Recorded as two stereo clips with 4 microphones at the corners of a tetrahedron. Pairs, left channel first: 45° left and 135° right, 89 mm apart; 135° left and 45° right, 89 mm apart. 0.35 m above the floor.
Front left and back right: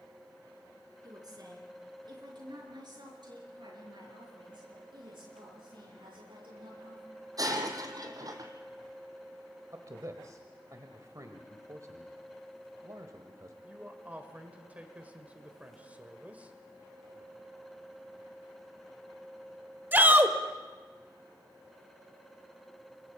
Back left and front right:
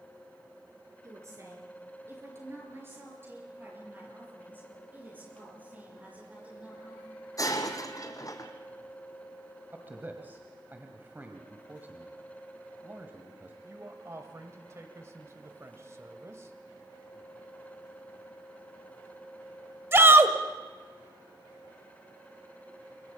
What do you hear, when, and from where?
1.0 s a woman speaking: 95° right, 5.5 m; by 7.3 s 115° right, 11 m
7.4 s breaking glass: straight behind, 2 m
9.7 s a man speaking: 105° right, 1.7 m
13.6 s a man speaking: 70° right, 1.5 m
19.9 s a shout: 80° right, 1.3 m